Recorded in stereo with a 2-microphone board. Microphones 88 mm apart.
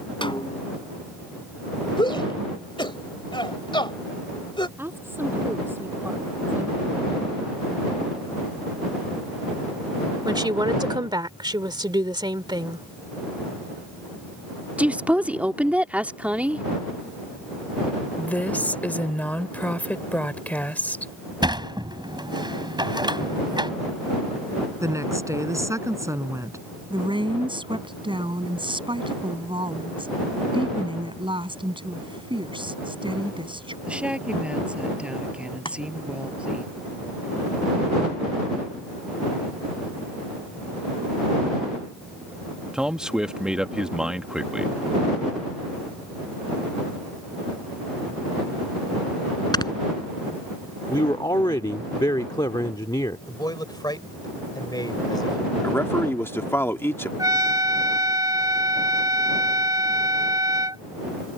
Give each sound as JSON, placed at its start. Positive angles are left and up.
{"t": 0.2, "sound": "a snare drum", "side_deg": 90}
{"t": 2.0, "sound": "a shout", "side_deg": 70}
{"t": 4.8, "sound": "a woman speaking", "side_deg": -25}
{"t": 10.2, "sound": "a woman speaking", "side_deg": -60}
{"t": 14.8, "sound": "a woman speaking", "side_deg": -15}
{"t": 18.2, "sound": "a woman speaking", "side_deg": 20}
{"t": 21.4, "sound": "a sliding door", "side_deg": -60}
{"t": 24.8, "sound": "a woman speaking", "side_deg": -35}
{"t": 26.9, "sound": "a woman speaking", "side_deg": -80}
{"t": 33.9, "sound": "a woman speaking", "side_deg": -15}
{"t": 35.6, "sound": "chopping", "side_deg": 80}
{"t": 42.7, "sound": "a man speaking", "side_deg": -10}
{"t": 49.5, "sound": "snoring", "side_deg": 55}
{"t": 50.9, "sound": "a man speaking", "side_deg": 60}
{"t": 53.3, "sound": "a man speaking", "side_deg": 55}
{"t": 55.6, "sound": "a man speaking", "side_deg": 30}
{"t": 57.2, "sound": "a trumpet", "side_deg": -45}